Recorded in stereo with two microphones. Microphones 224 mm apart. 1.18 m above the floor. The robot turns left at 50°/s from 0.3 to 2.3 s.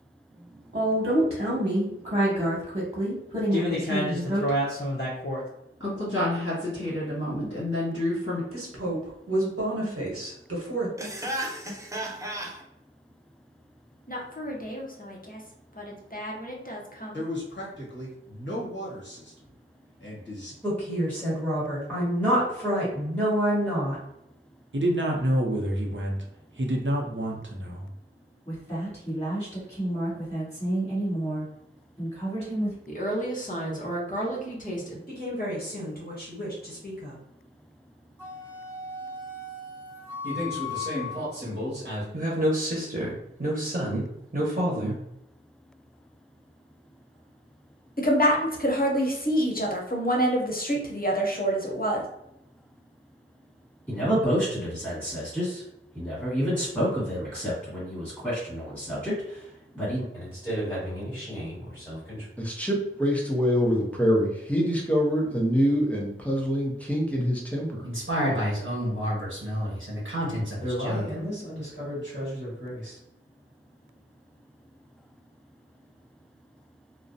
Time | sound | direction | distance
0.7 | a woman speaking | 80° right | 0.8 m
3.5 | a man speaking | 50° left (ahead or behind) | 0.6 m
5.8 | a woman speaking | 60° left (ahead or behind) | 1.3 m
8.5 | a woman speaking | 80° right | 0.9 m
11.0 | laughter | 15° right (ahead or behind) | 0.5 m
14.1 | a woman speaking | 40° left (ahead or behind) | 0.6 m
17.1 | a man speaking | 55° left (ahead or behind) | 1.3 m
20.6 | a woman speaking | 5° left (ahead or behind) | 1.5 m
24.7 | a man speaking | 60° right (ahead or behind) | 0.6 m
28.4 | a woman speaking | 25° left (ahead or behind) | 1.5 m
32.9 | a woman speaking | 35° left (ahead or behind) | 0.7 m
35.1 | a woman speaking | 40° left (ahead or behind) | 0.8 m
38.2 | a flute | 10° left (ahead or behind) | 0.6 m
40.2 | a man speaking | 45° right (ahead or behind) | 0.9 m
42.1 | a man speaking | 35° right (ahead or behind) | 0.6 m
48.0 | a woman speaking | 40° left (ahead or behind) | 0.6 m
53.9 | a man speaking | 5° left (ahead or behind) | 1.6 m
60.1 | a man speaking | 10° left (ahead or behind) | 1.5 m
62.4 | a man speaking | 5° left (ahead or behind) | 0.5 m
67.8 | a man speaking | 60° right (ahead or behind) | 1.1 m
70.6 | a man speaking | 50° left (ahead or behind) | 1.5 m